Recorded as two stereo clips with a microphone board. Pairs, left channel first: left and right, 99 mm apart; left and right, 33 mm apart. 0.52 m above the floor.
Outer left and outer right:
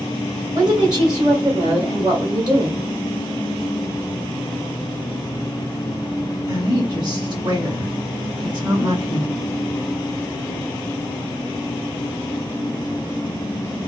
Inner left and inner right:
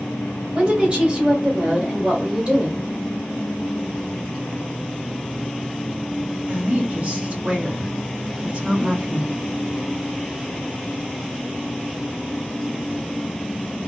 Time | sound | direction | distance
0.6 | a woman speaking | 45° right (ahead or behind) | 1.4 m
6.5 | a woman speaking | 45° right (ahead or behind) | 2 m